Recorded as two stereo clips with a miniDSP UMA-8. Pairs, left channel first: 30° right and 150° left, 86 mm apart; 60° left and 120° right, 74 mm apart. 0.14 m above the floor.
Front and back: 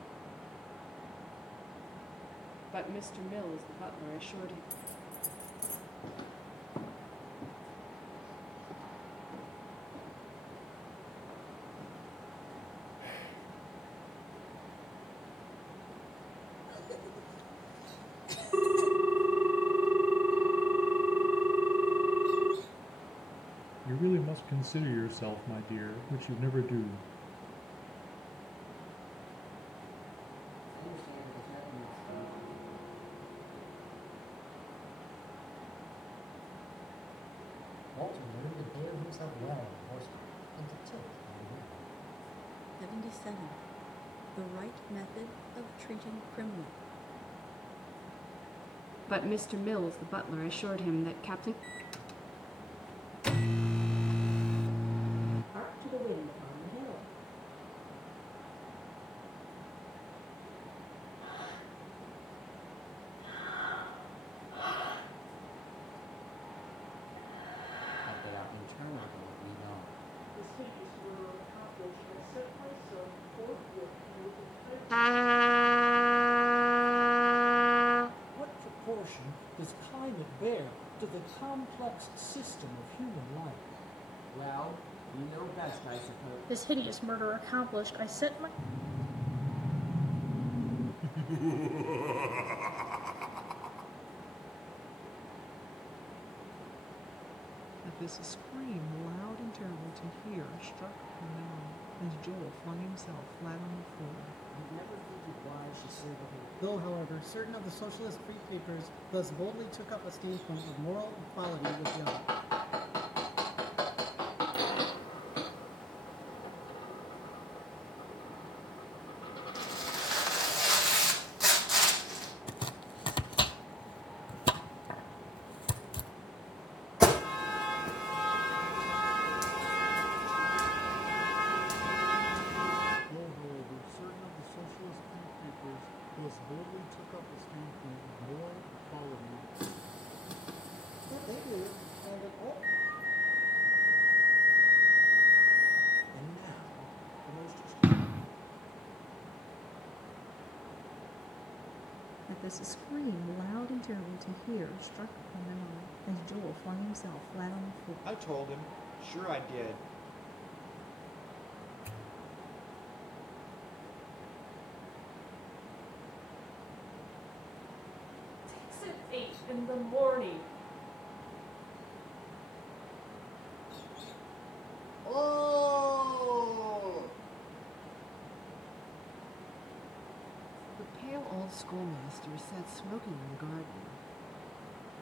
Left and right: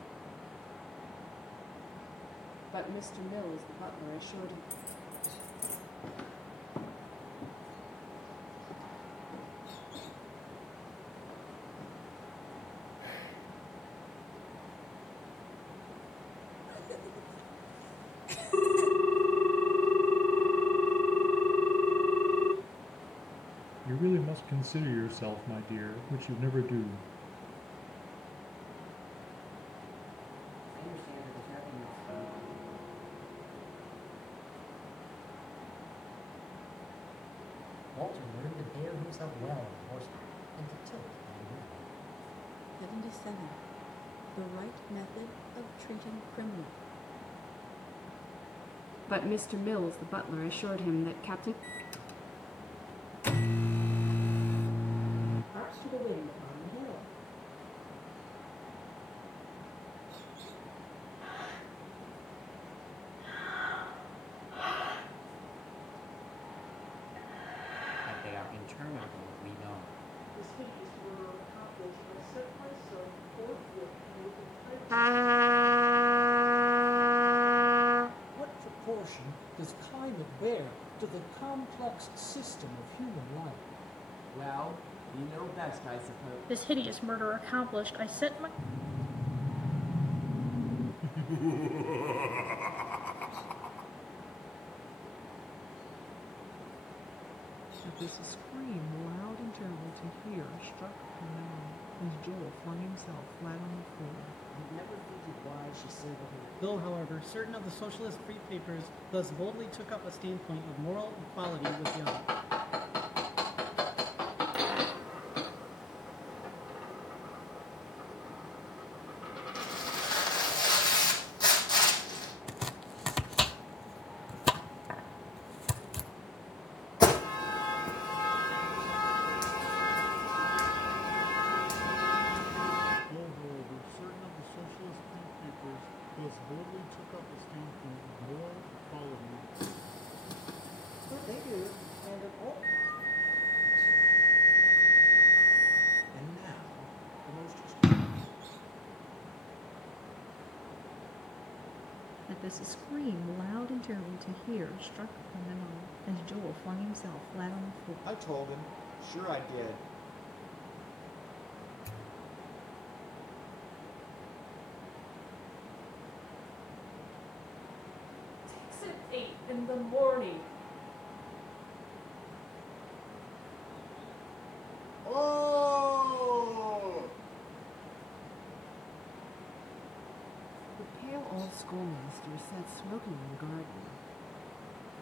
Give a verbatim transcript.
But Mister Mills, the butler, assured him. You really must consider yourself, my dear, which you never do. Walter learned to bear himself well on horseback and to tilt on the wheel. seventy-seven. The right method of treating criminals. But Mister Mills, the butler, assured him that Captain... March to the wind on the hill. They are interminable, we know. The stages were accomplished in a surplus of forthwith with the What proportion does climate bear to the complex system of human life? Well, you know best, I suppose. This hideous murder accomplished, I set my... At this, a scream loud and terrible to hear struck the man, and Joel flung himself flat on the floor. I never figured why she said that. Though, however, certain of the socialist free papers thus boldly took up a standpoint of moral equality with young. This a scream loud and terrible to hear struck upon the man, as Joel flung himself flat on the floor. I told him. Sure I did. It's eight in the morning. Oh! The pale old schoolmaster sat smoking in the garden.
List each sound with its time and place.
2.7 s a woman speaking: 50° left, 3 m
4.7 s keys jangling: 10° left, 2 m
6.0 s footsteps: 20° right, 1.2 m; by 12.7 s 100° left, 5.5 m
13.0 s whispering: 30° left, 3 m
16.7 s a cough: 5° left, 3 m
18.5 s a ringtone: 110° left, 0.6 m
23.9 s a man speaking: 75° right, 2 m
30.7 s a man speaking: 10° right, 9 m
32.1 s a guitar: 5° right, 6 m
37.9 s a man speaking: 10° right, 7 m
42.8 s a woman speaking: 60° left, 2 m
49.1 s a woman speaking: 35° left, 1.3 m
51.6 s a microwave: 40° left, 0.9 m
55.5 s a woman speaking: 100° left, 5.5 m
61.2 s breathing: 20° right, 3.5 m
68.1 s a man speaking: 30° right, 3.5 m
70.3 s a woman speaking: 35° left, 6 m
74.9 s a trumpet: 110° right, 0.6 m
78.4 s a man speaking: 35° left, 3.5 m
84.3 s a woman speaking: 25° right, 4 m
86.5 s a woman speaking: 175° left, 1.5 m
88.6 s a whoosh: 30° left, 4 m
91.0 s laughter: 50° left, 1.6 m
97.8 s a woman speaking: 45° left, 1.1 m
104.5 s a man speaking: 25° left, 6.5 m
106.6 s a man speaking: 10° right, 1.7 m
111.4 s hammering: 25° left, 9.5 m
114.5 s a dropped coin: 35° right, 1.7 m
119.5 s tearing paper: 65° left, 5 m
122.5 s chopping: 25° right, 0.8 m
127.0 s an alarm: 65° left, 5.5 m
133.1 s a man speaking: 10° left, 1.5 m
139.6 s a running tap: 75° left, 4 m
141.1 s a man speaking: 5° left, 4 m
142.6 s a flute: 100° left, 0.6 m
146.1 s a man speaking: 25° left, 6.5 m
147.8 s an explosion: 155° left, 0.6 m
152.3 s a woman speaking: 55° right, 1.6 m
158.1 s a man speaking: 50° left, 3.5 m
161.8 s a pop: 90° left, 1.0 m
168.5 s a woman speaking: 50° left, 8 m
175.1 s a shout: straight ahead, 5.5 m
180.8 s a woman speaking: 50° left, 1.1 m